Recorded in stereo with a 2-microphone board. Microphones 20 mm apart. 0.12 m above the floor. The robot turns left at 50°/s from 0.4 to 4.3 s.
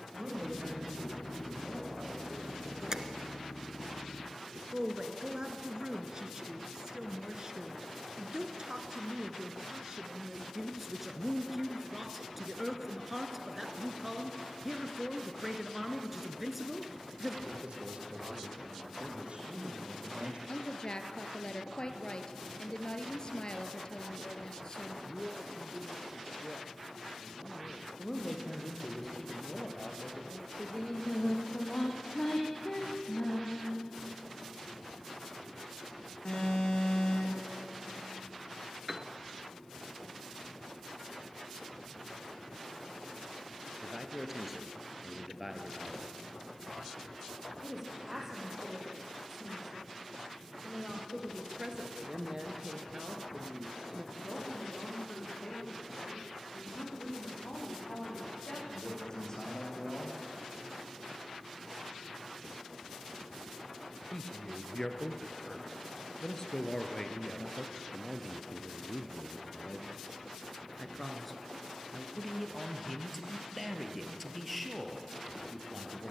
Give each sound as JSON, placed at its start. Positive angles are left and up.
{"t": 0.1, "sound": "a man speaking", "azimuth_deg": -65, "distance_m": 7.5}
{"t": 2.9, "sound": "tapping", "side_deg": -30, "distance_m": 1.5}
{"t": 4.7, "sound": "a woman speaking", "side_deg": -35, "distance_m": 1.9}
{"t": 10.6, "sound": "a man speaking", "side_deg": -10, "distance_m": 1.8}
{"t": 17.4, "sound": "a man speaking", "side_deg": -65, "distance_m": 5.0}
{"t": 20.5, "sound": "a woman speaking", "side_deg": 40, "distance_m": 1.8}
{"t": 25.1, "sound": "a man speaking", "side_deg": -20, "distance_m": 1.9}
{"t": 28.0, "sound": "a man speaking", "side_deg": 10, "distance_m": 4.0}
{"t": 30.3, "sound": "singing", "side_deg": 30, "distance_m": 4.5}
{"t": 36.2, "sound": "an alarm", "side_deg": 45, "distance_m": 8.0}
{"t": 38.9, "sound": "a piano", "side_deg": -15, "distance_m": 1.1}
{"t": 43.8, "sound": "a man speaking", "side_deg": -10, "distance_m": 2.0}
{"t": 47.6, "sound": "a woman speaking", "side_deg": -15, "distance_m": 5.0}
{"t": 51.6, "sound": "a woman speaking", "side_deg": -35, "distance_m": 2.0}
{"t": 54.1, "sound": "a woman speaking", "side_deg": 75, "distance_m": 5.5}
{"t": 58.7, "sound": "a man speaking", "side_deg": 30, "distance_m": 8.5}
{"t": 64.1, "sound": "a man speaking", "side_deg": 25, "distance_m": 2.0}
{"t": 67.1, "sound": "a man speaking", "side_deg": 10, "distance_m": 1.8}
{"t": 70.8, "sound": "a man speaking", "side_deg": 5, "distance_m": 1.3}
{"t": 72.2, "sound": "a man speaking", "side_deg": 0, "distance_m": 3.0}